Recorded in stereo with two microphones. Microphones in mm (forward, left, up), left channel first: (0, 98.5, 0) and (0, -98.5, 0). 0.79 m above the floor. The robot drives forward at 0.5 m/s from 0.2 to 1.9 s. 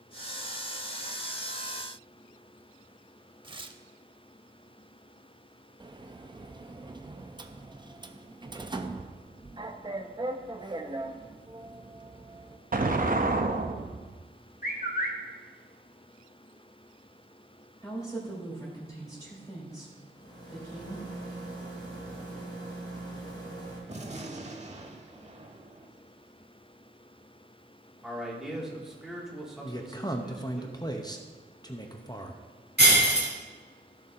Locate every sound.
3.4 s tearing paper: 25° right (ahead or behind), 0.6 m
5.8 s a sliding door: 20° right (ahead or behind), 0.6 m
12.7 s an explosion: 45° right (ahead or behind), 0.7 m
14.6 s a bird: 45° left (ahead or behind), 1.3 m
17.8 s a woman speaking: 20° left (ahead or behind), 3 m
20.1 s a rattle: 25° left (ahead or behind), 3 m
23.9 s a gunshot: 35° right (ahead or behind), 0.9 m
28.0 s a man speaking: centre (ahead or behind), 2 m
29.6 s a man speaking: 20° left (ahead or behind), 0.7 m
32.8 s breaking glass: 60° right (ahead or behind), 3 m